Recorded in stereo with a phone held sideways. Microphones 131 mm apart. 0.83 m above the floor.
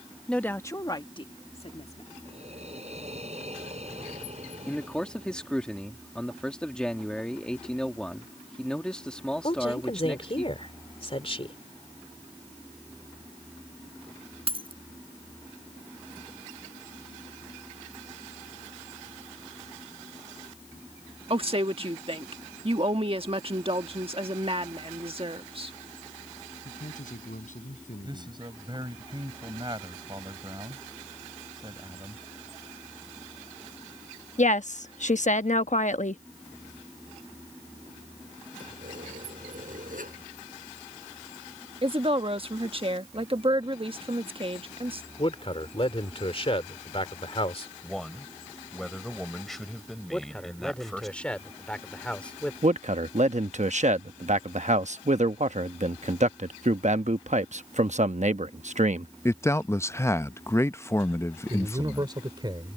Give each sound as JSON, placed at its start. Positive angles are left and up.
{"t": 0.3, "sound": "a woman speaking", "side_deg": 5}
{"t": 2.2, "sound": "breathing", "side_deg": -55}
{"t": 4.7, "sound": "a man speaking", "side_deg": 5}
{"t": 9.4, "sound": "a woman speaking", "side_deg": 45}
{"t": 14.5, "sound": "a dropped coin", "side_deg": -45}
{"t": 21.3, "sound": "a woman speaking", "side_deg": -45}
{"t": 26.6, "sound": "a man speaking", "side_deg": 75}
{"t": 28.0, "sound": "a man speaking", "side_deg": -35}
{"t": 34.4, "sound": "a woman speaking", "side_deg": 65}
{"t": 38.6, "sound": "keys jangling", "side_deg": -85}
{"t": 41.8, "sound": "a woman speaking", "side_deg": -40}
{"t": 45.2, "sound": "a man speaking", "side_deg": 45}
{"t": 47.8, "sound": "a man speaking", "side_deg": 0}
{"t": 50.1, "sound": "a man speaking", "side_deg": 10}
{"t": 52.6, "sound": "a man speaking", "side_deg": -60}
{"t": 59.2, "sound": "a man speaking", "side_deg": 20}
{"t": 61.5, "sound": "a man speaking", "side_deg": -35}